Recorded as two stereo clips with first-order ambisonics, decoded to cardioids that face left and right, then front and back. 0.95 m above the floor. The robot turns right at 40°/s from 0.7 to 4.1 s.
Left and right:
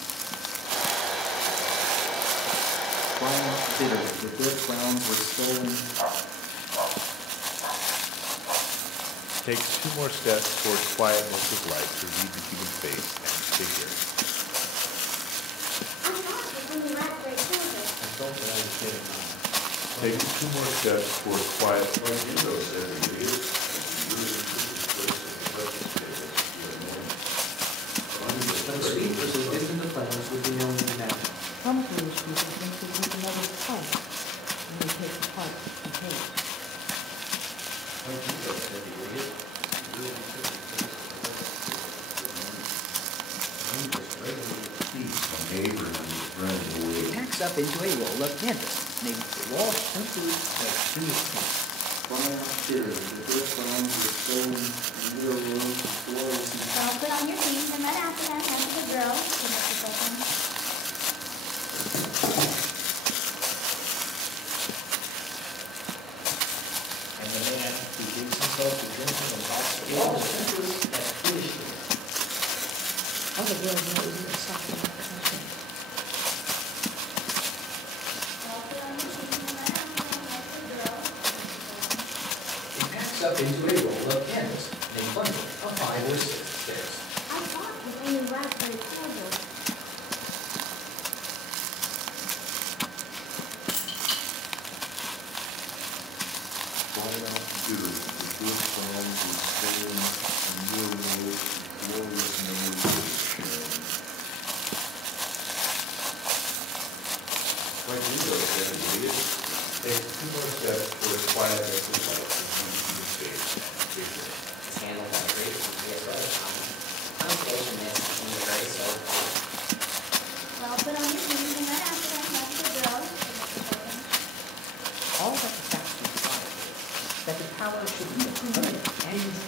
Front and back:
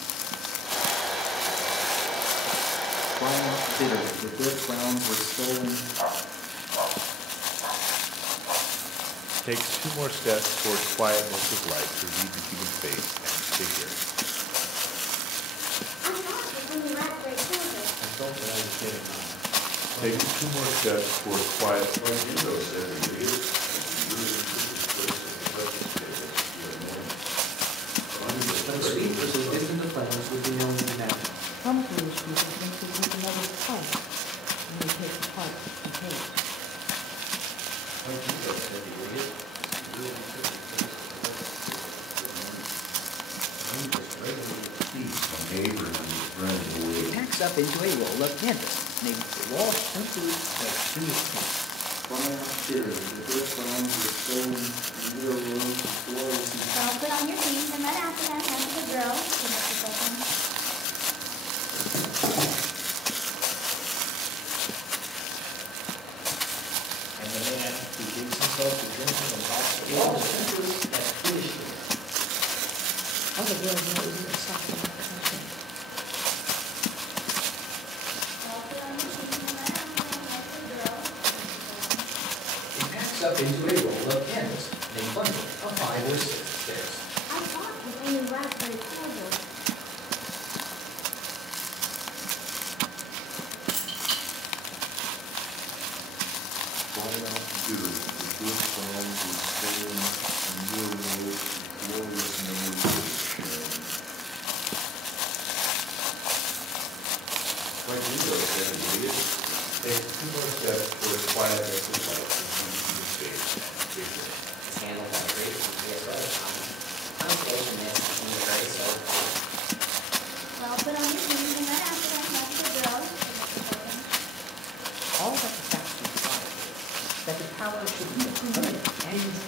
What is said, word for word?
Brown bitter. The good browns were stolen. Take two more steps towards quietness of light to read the human face and figure. I thought that I was getting on. Take two more steps towards quiet. Well, you know that it is. You really put this place in the breakfast table. The speed was as distant the plans would be known internationally. Some Jewish people think that we can never fight when we take the part and take. I think that's that you idiot. You really put this place in the breakfast table. I'm just regular peace. My neighbors and his friends away. He hacks up into a roll of canvas, named Walsh and Food at Junior Camp. Brown bitter. The good browns were stolen and little rooms and floors. So put on your jeans and run after them after the drill. And the man who gives himself to drinking and intoxicating the senses has finished it. Other girls know it was something like something. He packs up into a roll of canvas and a bundle of five or six stairs. I thought it was only raspberry cordial. The good browns were stolen and your rose glorious nose was shown. Like you know that it is. Take two more steps towards quietness of light and human face and figure. It's handled by grace and grace by the common. Constellation mist can be very so cool. Well, put on your jeans and run after them after the drill. All that the factory requires is that the power should be permanent and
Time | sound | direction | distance
3.2 | a man speaking | 25° left | 1.4 m
6.0 | a dog barking | 105° left | 5 m
9.4 | a man speaking | 100° left | 0.5 m
16.0 | a woman speaking | 60° left | 3 m
18.0 | a man speaking | 145° left | 2 m
20.0 | a man speaking | 95° left | 1.0 m
22.0 | a man speaking | 65° left | 3 m
28.7 | a man speaking | 145° left | 2 m
31.6 | a woman speaking | 45° left | 1.0 m
38.0 | a man speaking | 170° left | 3.5 m
44.9 | a man speaking | 70° left | 2 m
47.0 | a man speaking | 5° left | 0.6 m
49.4 | a man speaking | 35° left | 1.0 m
52.1 | a man speaking | 105° right | 1.6 m
56.7 | a woman speaking | 105° left | 1.2 m
61.7 | writing | 105° left | 2.5 m
67.2 | a man speaking | 80° left | 1.8 m
69.8 | a man speaking | 155° left | 3 m
73.4 | a woman speaking | 120° right | 1.0 m
78.4 | a woman speaking | 100° left | 3.5 m
82.8 | a man speaking | 85° left | 4 m
87.3 | a woman speaking | 50° left | 0.9 m
93.7 | keys jangling | 110° left | 5 m
97.0 | a man speaking | 100° left | 1.4 m
102.8 | a thud | 170° right | 1.8 m
107.9 | a man speaking | 125° left | 2.5 m
109.8 | a man speaking | 105° left | 5 m
114.7 | a man speaking | 105° left | 5 m
119.0 | chopping | 95° left | 4.5 m
120.6 | a woman speaking | 170° left | 2.0 m
125.2 | a man speaking | 85° left | 1.2 m
128.2 | a man speaking | 140° left | 1.8 m